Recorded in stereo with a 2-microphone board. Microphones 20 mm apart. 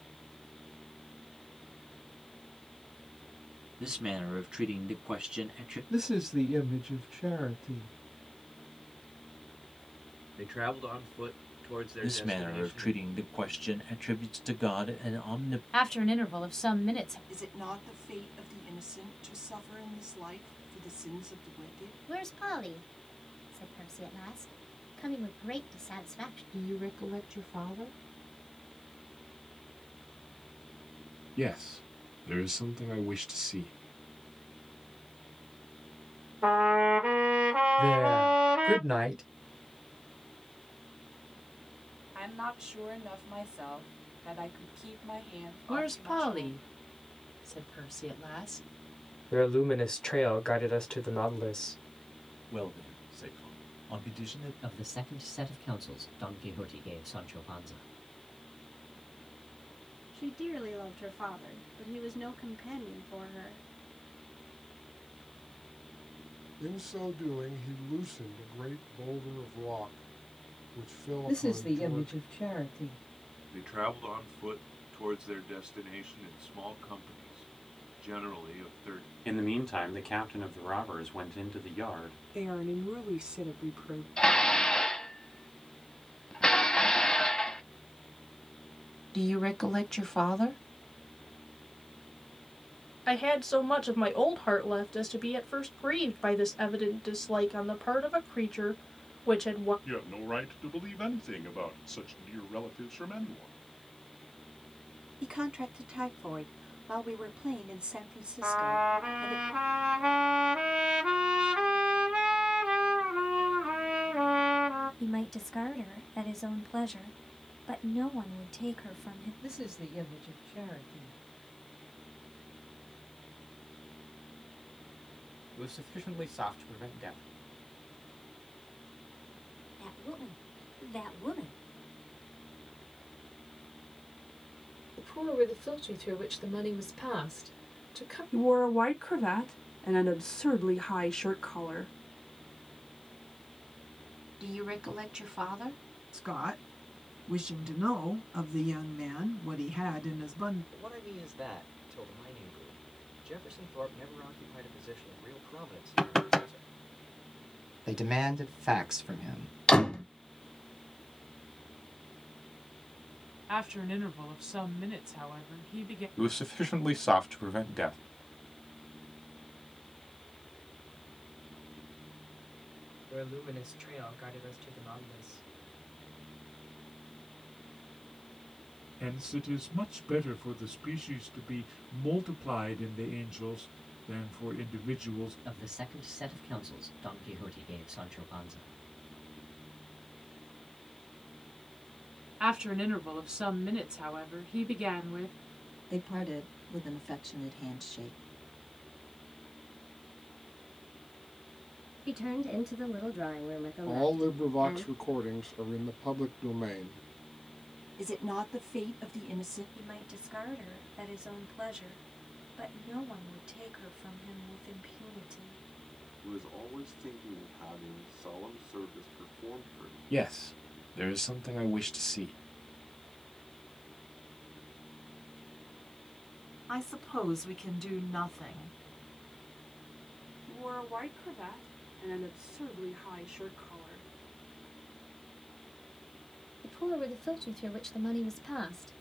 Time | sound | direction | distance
3.8 | a man speaking | 40° right (ahead or behind) | 1.7 m
5.9 | a man speaking | 20° right (ahead or behind) | 1.1 m
10.4 | a man speaking | 40° right (ahead or behind) | 2.5 m
12.0 | a man speaking | 5° left (ahead or behind) | 1.0 m
15.7 | a woman speaking | 20° left (ahead or behind) | 1.0 m
17.3 | a woman speaking | 40° right (ahead or behind) | 1.9 m
22.1 | a woman speaking | 20° left (ahead or behind) | 0.9 m
26.5 | a woman speaking | 35° right (ahead or behind) | 1.3 m
31.4 | a man speaking | 25° right (ahead or behind) | 2.5 m
36.4 | a trumpet | 80° right | 1.5 m
37.8 | a woman speaking | 30° right (ahead or behind) | 1.3 m
42.1 | a woman speaking | 40° right (ahead or behind) | 1.9 m
45.7 | a woman speaking | 5° left (ahead or behind) | 1.2 m
49.3 | a man speaking | 35° left (ahead or behind) | 1.4 m
52.5 | a man speaking | 10° right (ahead or behind) | 1.1 m
54.6 | a man speaking | 15° right (ahead or behind) | 2.5 m
60.1 | a woman speaking | 10° right (ahead or behind) | 1.9 m
66.6 | a man speaking | 20° right (ahead or behind) | 1.0 m
71.3 | a man speaking | 30° left (ahead or behind) | 1.1 m
73.5 | a man speaking | 45° right (ahead or behind) | 1.4 m
79.2 | a man speaking | 20° left (ahead or behind) | 1.4 m
82.3 | a woman speaking | 45° right (ahead or behind) | 1.8 m
84.2 | dishes clattering | 35° left (ahead or behind) | 0.8 m
89.1 | a woman speaking | 15° left (ahead or behind) | 1.1 m
93.1 | a woman speaking | 15° left (ahead or behind) | 1.0 m
99.8 | a man speaking | 15° left (ahead or behind) | 1.2 m
105.2 | a woman speaking | 55° right (ahead or behind) | 1.7 m
108.4 | a trumpet | 55° right (ahead or behind) | 1.3 m
115.0 | a woman speaking | 5° left (ahead or behind) | 1.2 m
119.4 | a man speaking | 35° right (ahead or behind) | 1.6 m
125.6 | a man speaking | 20° right (ahead or behind) | 1.6 m
129.8 | a woman speaking | 40° left (ahead or behind) | 1.3 m
135.0 | a woman speaking | 5° left (ahead or behind) | 2 m
138.3 | a woman speaking | 15° left (ahead or behind) | 1.1 m
144.4 | a woman speaking | 45° right (ahead or behind) | 2.5 m
146.1 | a woman speaking | 45° right (ahead or behind) | 3 m
150.7 | a man speaking | 45° right (ahead or behind) | 2 m
156.0 | knocking | 20° left (ahead or behind) | 0.8 m
157.9 | a man speaking | 35° right (ahead or behind) | 1.4 m
159.7 | a door slam | 45° left (ahead or behind) | 1.0 m
163.5 | a woman speaking | 35° right (ahead or behind) | 1.4 m
166.2 | a man speaking | 20° left (ahead or behind) | 1.1 m
173.1 | a man speaking | 40° right (ahead or behind) | 2.5 m
179.0 | a man speaking | 30° right (ahead or behind) | 2.5 m
185.4 | a man speaking | 30° right (ahead or behind) | 1.9 m
192.4 | a woman speaking | 50° right (ahead or behind) | 1.9 m
195.9 | a woman speaking | 5° right (ahead or behind) | 1.8 m
202.1 | a woman speaking | 30° right (ahead or behind) | 2 m
203.9 | a man speaking | centre (ahead or behind) | 1.2 m
208.0 | a woman speaking | 5° right (ahead or behind) | 1.2 m
209.8 | a woman speaking | 50° right (ahead or behind) | 2.5 m
216.2 | a man speaking | 45° right (ahead or behind) | 1.8 m
220.1 | a man speaking | 15° left (ahead or behind) | 1.0 m
226.7 | a woman speaking | centre (ahead or behind) | 2.5 m
230.5 | a woman speaking | 40° right (ahead or behind) | 2.0 m
236.6 | a woman speaking | 15° left (ahead or behind) | 1.1 m